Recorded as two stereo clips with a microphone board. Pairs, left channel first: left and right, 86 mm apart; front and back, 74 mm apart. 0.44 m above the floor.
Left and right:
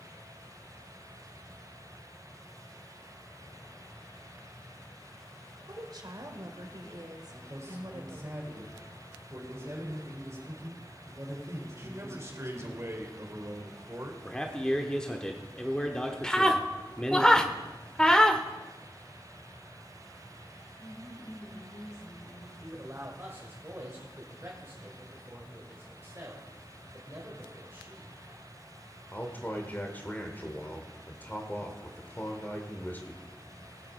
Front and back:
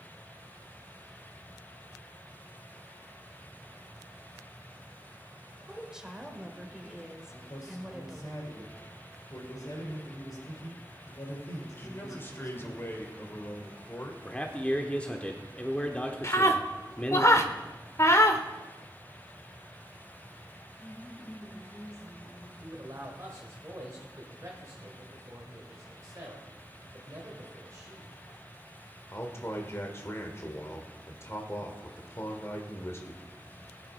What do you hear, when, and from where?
5.7 s a woman speaking: 100° right, 1.7 m
7.3 s a man speaking: 35° right, 5.5 m
11.8 s a man speaking: 50° right, 2 m
14.2 s a man speaking: 30° left, 1.0 m
16.2 s a scream: 10° left, 1.2 m
20.8 s a woman speaking: 90° left, 7.5 m
22.6 s a man speaking: 145° right, 1.9 m
29.1 s a man speaking: 30° left, 1.5 m